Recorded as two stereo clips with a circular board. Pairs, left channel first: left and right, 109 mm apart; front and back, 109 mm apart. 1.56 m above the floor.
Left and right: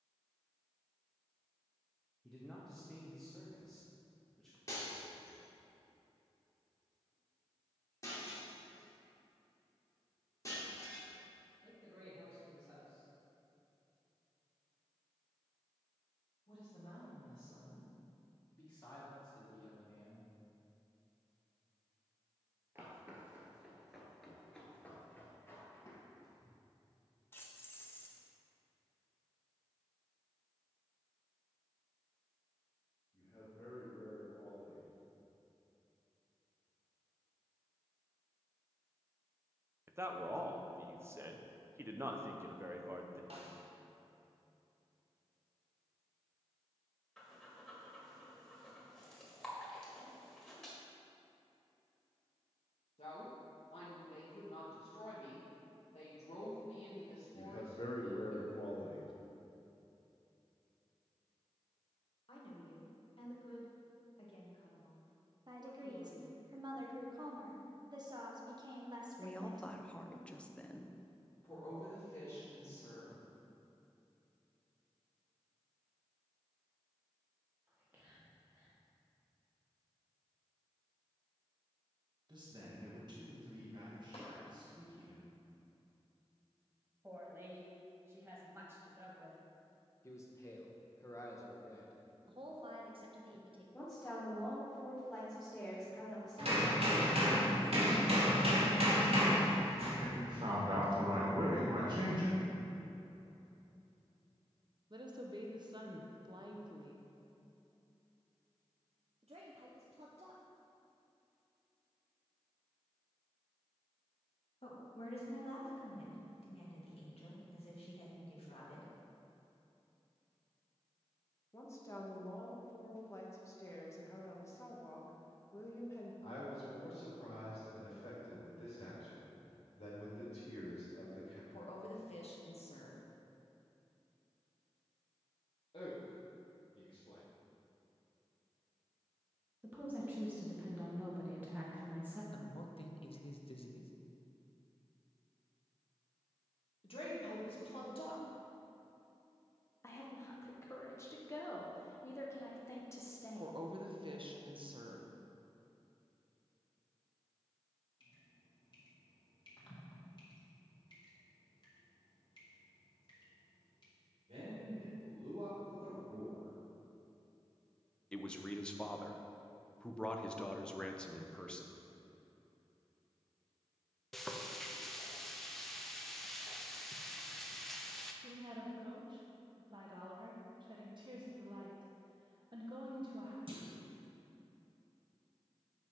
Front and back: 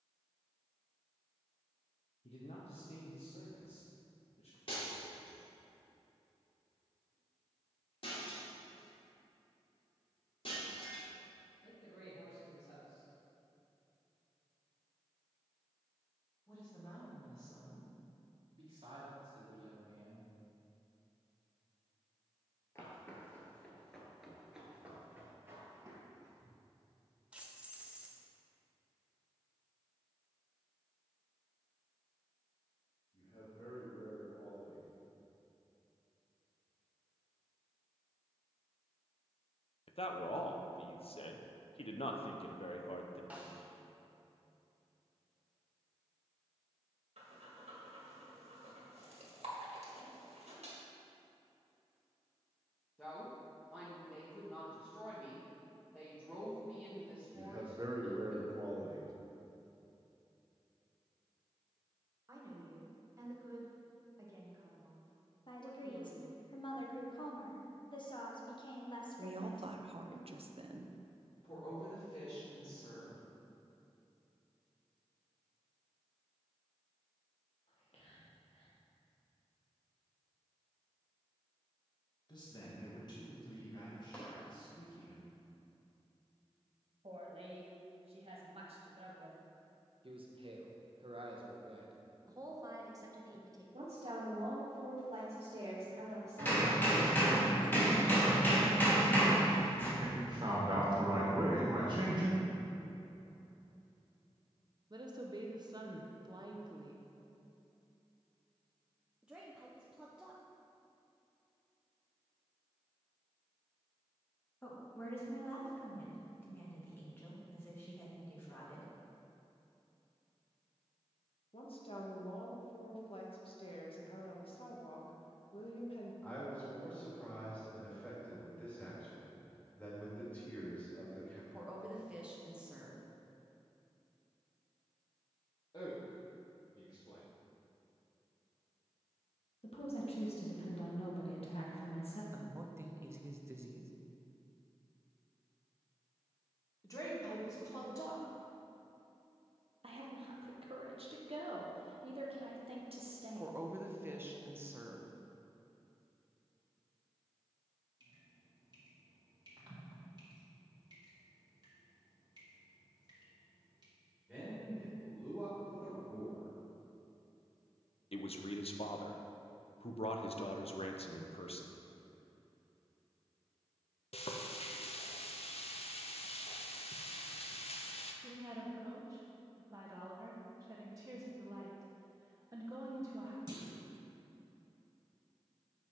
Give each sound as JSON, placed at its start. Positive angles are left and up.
{"t": 2.2, "sound": "a man speaking", "azimuth_deg": 5, "distance_m": 1.0}
{"t": 4.7, "sound": "breaking glass", "azimuth_deg": 30, "distance_m": 2.5}
{"t": 11.6, "sound": "a man speaking", "azimuth_deg": -20, "distance_m": 3.0}
{"t": 16.5, "sound": "a woman speaking", "azimuth_deg": 65, "distance_m": 2.5}
{"t": 18.6, "sound": "a man speaking", "azimuth_deg": 150, "distance_m": 2.0}
{"t": 22.8, "sound": "footsteps", "azimuth_deg": -40, "distance_m": 1.8}
{"t": 27.3, "sound": "keys jangling", "azimuth_deg": 120, "distance_m": 0.8}
{"t": 33.1, "sound": "a man speaking", "azimuth_deg": 30, "distance_m": 2.5}
{"t": 39.9, "sound": "a man speaking", "azimuth_deg": -25, "distance_m": 0.7}
{"t": 43.3, "sound": "a snare drum", "azimuth_deg": -105, "distance_m": 1.0}
{"t": 47.2, "sound": "breathing", "azimuth_deg": 175, "distance_m": 1.7}
{"t": 53.0, "sound": "a woman speaking", "azimuth_deg": 80, "distance_m": 1.6}
{"t": 57.3, "sound": "a man speaking", "azimuth_deg": 125, "distance_m": 1.1}
{"t": 62.3, "sound": "a woman speaking", "azimuth_deg": 120, "distance_m": 1.5}
{"t": 65.5, "sound": "a woman speaking", "azimuth_deg": -40, "distance_m": 1.3}
{"t": 69.2, "sound": "a woman speaking", "azimuth_deg": 170, "distance_m": 0.6}
{"t": 71.4, "sound": "a woman speaking", "azimuth_deg": 25, "distance_m": 3.0}
{"t": 77.7, "sound": "whispering", "azimuth_deg": -20, "distance_m": 1.0}
{"t": 82.3, "sound": "a man speaking", "azimuth_deg": -45, "distance_m": 1.4}
{"t": 84.1, "sound": "tapping", "azimuth_deg": 75, "distance_m": 3.0}
{"t": 87.0, "sound": "a woman speaking", "azimuth_deg": -155, "distance_m": 1.5}
{"t": 90.0, "sound": "a man speaking", "azimuth_deg": 150, "distance_m": 1.1}
{"t": 92.3, "sound": "a woman speaking", "azimuth_deg": -125, "distance_m": 1.1}
{"t": 93.7, "sound": "a woman speaking", "azimuth_deg": 170, "distance_m": 1.6}
{"t": 96.4, "sound": "hammering", "azimuth_deg": -70, "distance_m": 2.0}
{"t": 100.0, "sound": "a man speaking", "azimuth_deg": -125, "distance_m": 1.5}
{"t": 104.9, "sound": "a woman speaking", "azimuth_deg": -135, "distance_m": 0.7}
{"t": 109.2, "sound": "a woman speaking", "azimuth_deg": -100, "distance_m": 0.7}
{"t": 114.6, "sound": "a woman speaking", "azimuth_deg": 70, "distance_m": 2.0}
{"t": 121.5, "sound": "a woman speaking", "azimuth_deg": 30, "distance_m": 1.3}
{"t": 126.2, "sound": "a man speaking", "azimuth_deg": 75, "distance_m": 2.5}
{"t": 131.5, "sound": "a woman speaking", "azimuth_deg": 100, "distance_m": 1.3}
{"t": 135.7, "sound": "a man speaking", "azimuth_deg": 50, "distance_m": 1.1}
{"t": 139.6, "sound": "a woman speaking", "azimuth_deg": -15, "distance_m": 1.2}
{"t": 142.3, "sound": "a man speaking", "azimuth_deg": 115, "distance_m": 0.8}
{"t": 146.8, "sound": "a woman speaking", "azimuth_deg": 60, "distance_m": 1.9}
{"t": 149.8, "sound": "a woman speaking", "azimuth_deg": 155, "distance_m": 1.0}
{"t": 153.4, "sound": "a woman speaking", "azimuth_deg": -115, "distance_m": 0.8}
{"t": 158.0, "sound": "dripping", "azimuth_deg": 135, "distance_m": 1.8}
{"t": 164.3, "sound": "a man speaking", "azimuth_deg": -90, "distance_m": 2.5}
{"t": 168.1, "sound": "a man speaking", "azimuth_deg": 10, "distance_m": 0.7}
{"t": 174.1, "sound": "frying", "azimuth_deg": 5, "distance_m": 0.6}
{"t": 178.2, "sound": "a woman speaking", "azimuth_deg": -125, "distance_m": 0.8}
{"t": 183.5, "sound": "a clunk", "azimuth_deg": -130, "distance_m": 1.6}